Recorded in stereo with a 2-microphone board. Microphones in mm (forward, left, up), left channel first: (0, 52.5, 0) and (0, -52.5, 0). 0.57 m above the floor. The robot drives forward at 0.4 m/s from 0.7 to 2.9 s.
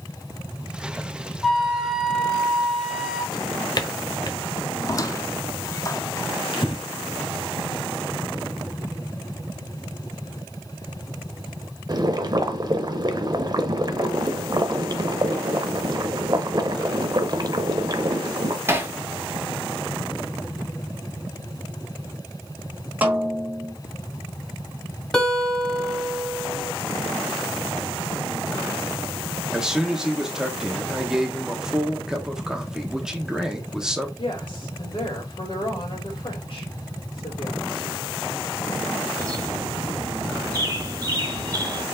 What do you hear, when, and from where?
1.4 s a flute: centre (ahead or behind), 0.7 m
3.3 s a drawer: 45° left (ahead or behind), 0.7 m
4.8 s a squeak: 35° left (ahead or behind), 0.5 m
6.5 s breathing: 50° left (ahead or behind), 1.2 m
11.9 s boiling: 40° right (ahead or behind), 0.6 m
18.7 s hammering: 25° right (ahead or behind), 0.9 m
23.0 s a snare drum: 15° right (ahead or behind), 1.6 m
25.1 s a guitar: 5° left (ahead or behind), 2 m
29.5 s a man speaking: 5° right (ahead or behind), 1.0 m
34.2 s a woman speaking: 60° left (ahead or behind), 2.5 m
39.2 s a bird: 35° right (ahead or behind), 1.7 m